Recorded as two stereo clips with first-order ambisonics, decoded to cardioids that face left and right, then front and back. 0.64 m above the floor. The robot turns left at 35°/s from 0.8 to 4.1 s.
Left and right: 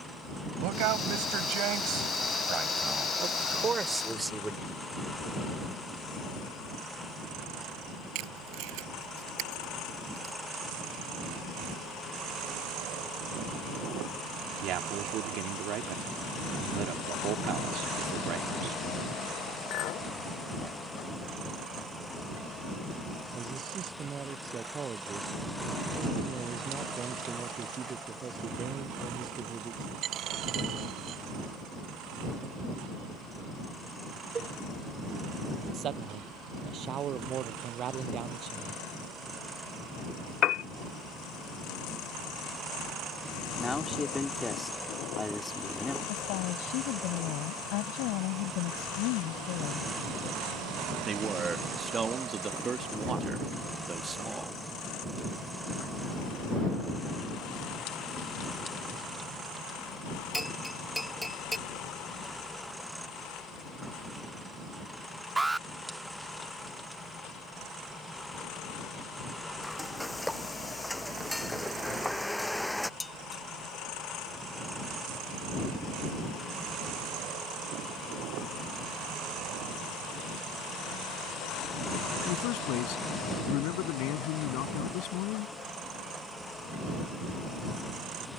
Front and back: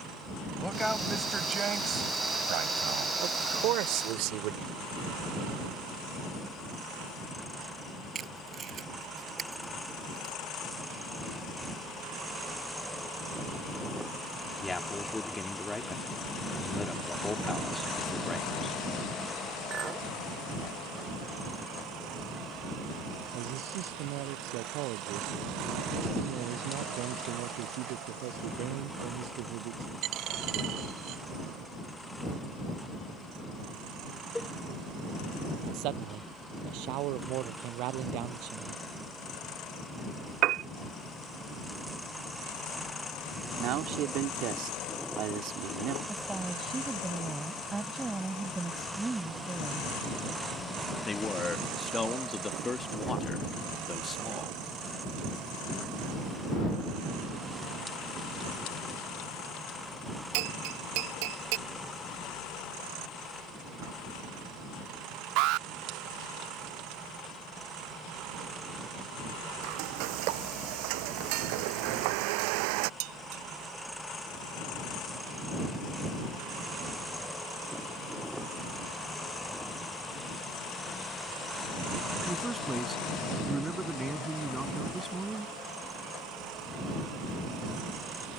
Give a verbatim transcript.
Look out, Mister Jenks, cried Tom. Of course Lucy would... The apples were beginning to ripen and lit up the whole palace with brightness. As a systematic psychologist, Daniel has not done so much as either Professor Bain or Mister Hibberty. Suddenly, a shower of mortar came rattling down the chimney. Now she had been kissed by this magnificent... Besides, she had been allowed after Anna had been extremely thorough. They were stones of the first water, though small. In the first place, remember the man whom you knocked out this morning?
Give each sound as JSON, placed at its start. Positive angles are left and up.
{"t": 0.6, "sound": "a man speaking", "azimuth_deg": -90}
{"t": 3.2, "sound": "a man speaking", "azimuth_deg": -140}
{"t": 8.2, "sound": "tape being pulled", "azimuth_deg": -115}
{"t": 14.6, "sound": "a man speaking", "azimuth_deg": -75}
{"t": 19.7, "sound": "a clink", "azimuth_deg": 115}
{"t": 23.3, "sound": "a man speaking", "azimuth_deg": -155}
{"t": 30.0, "sound": "a dropped coin", "azimuth_deg": -145}
{"t": 34.4, "sound": "a cowbell", "azimuth_deg": -70}
{"t": 35.7, "sound": "a man speaking", "azimuth_deg": -145}
{"t": 40.4, "sound": "a piano", "azimuth_deg": 135}
{"t": 43.6, "sound": "a man speaking", "azimuth_deg": 165}
{"t": 46.1, "sound": "a woman speaking", "azimuth_deg": 100}
{"t": 51.0, "sound": "a man speaking", "azimuth_deg": -50}
{"t": 60.3, "sound": "a bell", "azimuth_deg": 180}
{"t": 65.4, "sound": "an alarm", "azimuth_deg": -170}
{"t": 69.6, "sound": "frying", "azimuth_deg": 175}
{"t": 73.0, "sound": "dishes clattering", "azimuth_deg": 170}
{"t": 82.3, "sound": "a man speaking", "azimuth_deg": 100}